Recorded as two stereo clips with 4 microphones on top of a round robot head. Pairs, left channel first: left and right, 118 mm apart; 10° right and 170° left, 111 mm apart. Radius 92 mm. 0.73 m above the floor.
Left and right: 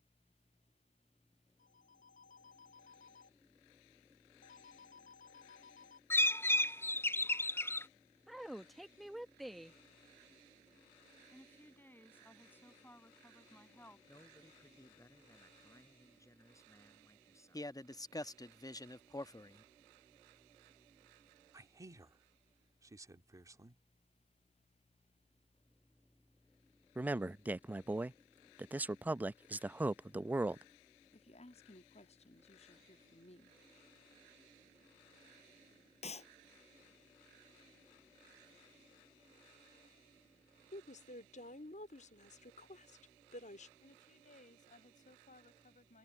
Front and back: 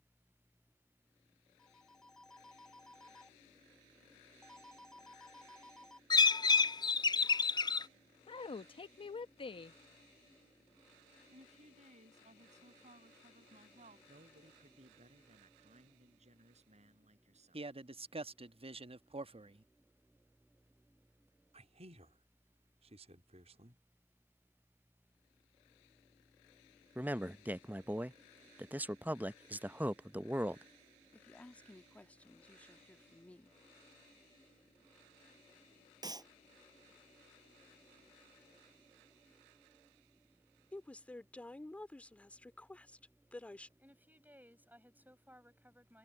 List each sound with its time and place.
1.6 s a phone ringing: 80° left
6.1 s a bird: 25° left
8.3 s a woman speaking: straight ahead
11.3 s a woman speaking: 165° left
14.1 s a man speaking: 155° left
17.5 s a man speaking: 145° left
21.5 s a man speaking: 150° right
26.9 s a man speaking: 140° right
31.1 s a woman speaking: 70° left
36.0 s a clap: 120° left
40.7 s a woman speaking: 70° left
43.8 s a woman speaking: 100° left